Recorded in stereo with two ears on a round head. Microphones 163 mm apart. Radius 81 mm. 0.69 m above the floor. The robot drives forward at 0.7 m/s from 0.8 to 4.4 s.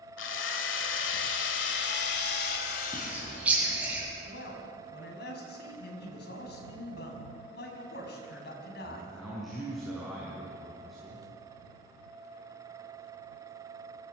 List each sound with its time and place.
0.2 s a drill: 80° left, 2.5 m; by 3.6 s 50° left (ahead or behind), 3 m
2.9 s a bird: 10° right (ahead or behind), 8.5 m; by 4.0 s 5° right (ahead or behind), 9 m
4.2 s a man speaking: 70° left (ahead or behind), 6.5 m; by 9.1 s 65° left (ahead or behind), 6.5 m
8.8 s a man speaking: centre (ahead or behind), 5.5 m